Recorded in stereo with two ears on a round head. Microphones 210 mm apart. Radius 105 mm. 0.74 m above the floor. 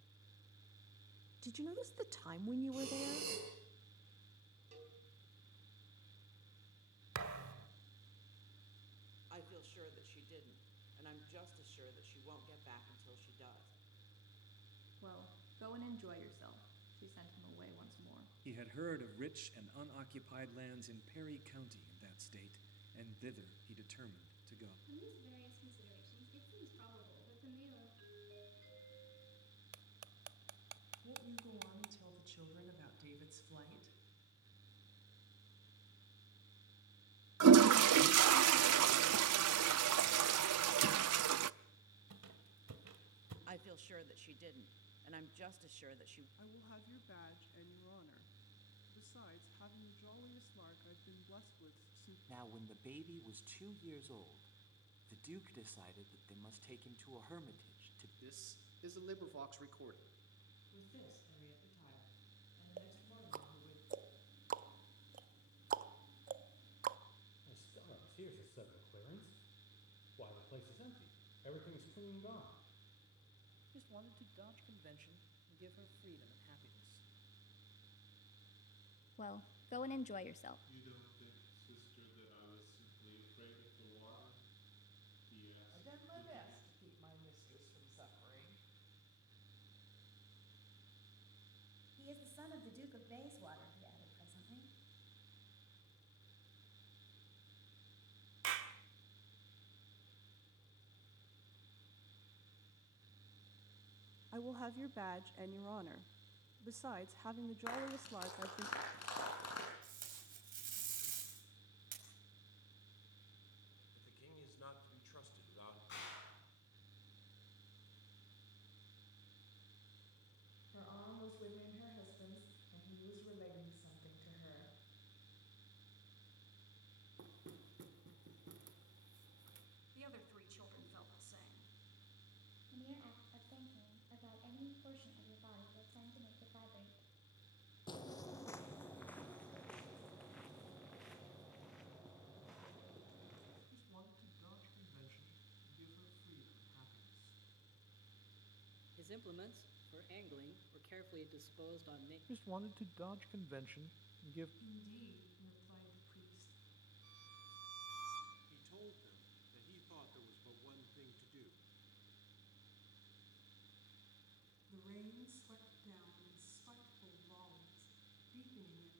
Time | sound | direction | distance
1.4 | a woman speaking | 15° right (ahead or behind) | 0.7 m
2.7 | breathing | 45° right (ahead or behind) | 6 m
4.7 | a cowbell | 35° right (ahead or behind) | 4 m
7.2 | a thud | 65° right (ahead or behind) | 1.2 m
9.3 | a woman speaking | 30° right (ahead or behind) | 1.7 m
15.0 | a woman speaking | 65° right (ahead or behind) | 1.6 m
18.4 | a man speaking | 40° right (ahead or behind) | 1.1 m
24.9 | a woman speaking | 45° right (ahead or behind) | 7 m
28.0 | a doorbell | 55° right (ahead or behind) | 7.5 m
29.7 | cutlery clinking | 45° right (ahead or behind) | 0.5 m
31.0 | a woman speaking | 55° right (ahead or behind) | 4 m
37.4 | a toilet flushing | 75° right (ahead or behind) | 0.6 m
42.1 | a squeak | 90° right | 1.9 m
43.5 | a woman speaking | 35° right (ahead or behind) | 0.8 m
46.4 | a woman speaking | 55° left (ahead or behind) | 1.4 m
52.3 | a man speaking | 10° right (ahead or behind) | 1.3 m
58.2 | a man speaking | 60° right (ahead or behind) | 2 m
60.7 | a woman speaking | 30° left (ahead or behind) | 8.5 m
62.8 | ticking | 35° right (ahead or behind) | 0.6 m
67.5 | a man speaking | 30° left (ahead or behind) | 2.5 m
73.7 | a man speaking | 35° right (ahead or behind) | 1.7 m
79.2 | a woman speaking | 35° left (ahead or behind) | 0.7 m
80.7 | a man speaking | 30° left (ahead or behind) | 9.5 m
85.7 | a woman speaking | 20° right (ahead or behind) | 4 m
92.0 | a woman speaking | 10° right (ahead or behind) | 4.5 m
98.4 | a clap | 60° right (ahead or behind) | 1.8 m
104.3 | a woman speaking | 10° right (ahead or behind) | 0.8 m
107.7 | a clap | 80° left | 8.5 m
109.8 | tape being pulled | 40° right (ahead or behind) | 5.5 m
114.0 | a man speaking | 70° left (ahead or behind) | 3.5 m
115.9 | a gunshot | 55° left (ahead or behind) | 7.5 m
120.7 | a woman speaking | 55° left (ahead or behind) | 3.5 m
127.2 | knocking | 55° right (ahead or behind) | 2 m
129.9 | a woman speaking | 75° right (ahead or behind) | 4 m
132.7 | a woman speaking | 25° right (ahead or behind) | 3.5 m
137.9 | footsteps | 20° left (ahead or behind) | 1.0 m
143.7 | a man speaking | 75° right (ahead or behind) | 5 m
149.0 | a man speaking | 45° right (ahead or behind) | 1.5 m
152.3 | a man speaking | 5° right (ahead or behind) | 0.6 m
154.6 | a woman speaking | 70° left (ahead or behind) | 4.5 m
157.0 | a violin | 70° right (ahead or behind) | 5.5 m
158.5 | a man speaking | 55° right (ahead or behind) | 2 m
164.7 | a woman speaking | 10° right (ahead or behind) | 7.5 m